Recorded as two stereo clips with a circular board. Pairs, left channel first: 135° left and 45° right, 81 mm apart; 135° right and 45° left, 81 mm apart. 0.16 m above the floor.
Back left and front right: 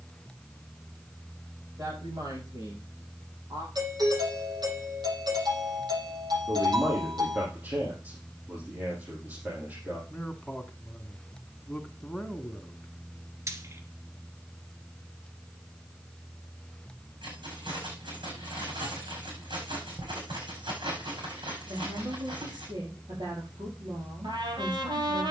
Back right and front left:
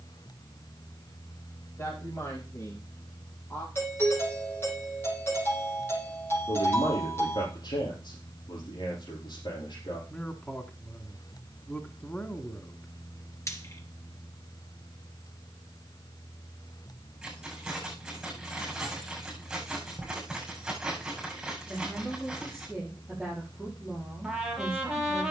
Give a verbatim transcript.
That reminds me. I So they might if they got the chance, was the answer the Spanish got. Mirror pocket money. Look at the railroad. The handle was a stick about a foot long and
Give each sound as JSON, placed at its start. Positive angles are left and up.
{"t": 1.8, "sound": "a woman speaking", "azimuth_deg": -80, "distance_m": 9.0}
{"t": 3.8, "sound": "a doorbell", "azimuth_deg": -75, "distance_m": 8.5}
{"t": 6.5, "sound": "a man speaking", "azimuth_deg": -110, "distance_m": 5.0}
{"t": 10.1, "sound": "a man speaking", "azimuth_deg": -155, "distance_m": 1.1}
{"t": 13.5, "sound": "frying", "azimuth_deg": -90, "distance_m": 1.9}
{"t": 17.2, "sound": "keys jangling", "azimuth_deg": -40, "distance_m": 7.5}
{"t": 21.7, "sound": "a woman speaking", "azimuth_deg": -50, "distance_m": 6.5}
{"t": 24.2, "sound": "a trumpet", "azimuth_deg": -40, "distance_m": 4.5}